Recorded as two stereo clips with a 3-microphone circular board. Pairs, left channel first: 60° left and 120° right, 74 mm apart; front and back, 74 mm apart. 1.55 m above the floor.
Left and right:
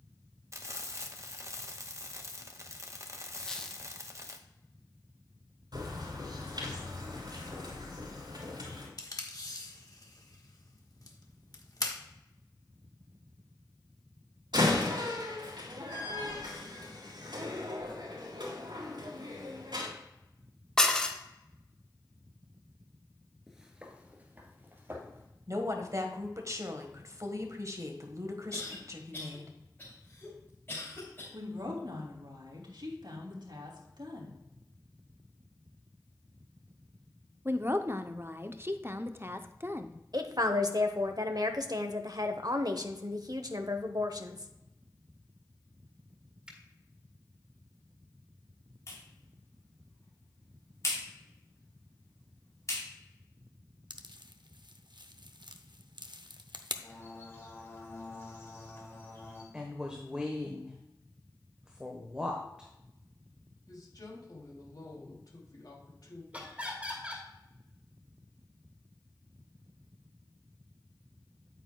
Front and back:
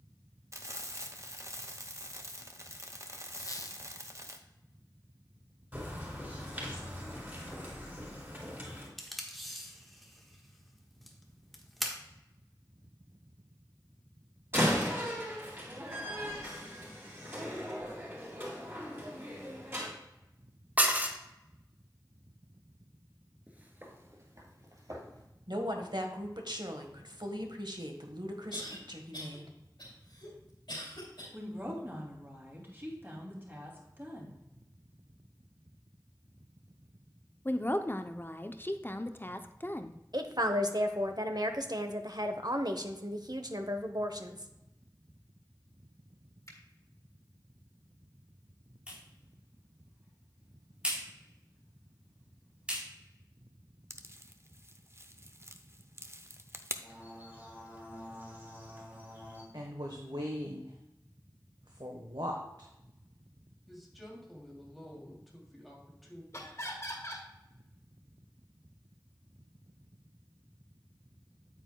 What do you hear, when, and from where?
0.5 s frying: 150° right, 0.9 m
3.4 s a squeak: 20° right, 0.7 m
5.7 s a bird: 120° right, 4 m
9.0 s tape being pulled: 90° left, 1.3 m
14.5 s a door slam: 120° right, 3.5 m
20.8 s dishes clattering: 135° left, 0.9 m
23.5 s footsteps: 160° left, 1.6 m; by 25.3 s 170° right, 2.5 m
25.5 s a woman speaking: 165° right, 1.4 m
28.5 s a cough: 5° left, 3 m
31.3 s a woman speaking: 120° right, 2.5 m
37.5 s a woman speaking: 65° right, 0.6 m
40.1 s a woman speaking: 150° right, 0.9 m
46.5 s a finger snap: 40° right, 1.8 m
48.9 s a clap: 105° left, 3.5 m
53.9 s a pop: 125° right, 0.6 m
56.8 s a bird: 115° left, 2.5 m
59.5 s a woman speaking: 160° left, 1.1 m
63.7 s a woman speaking: 90° left, 2.5 m
66.3 s laughter: 50° right, 1.7 m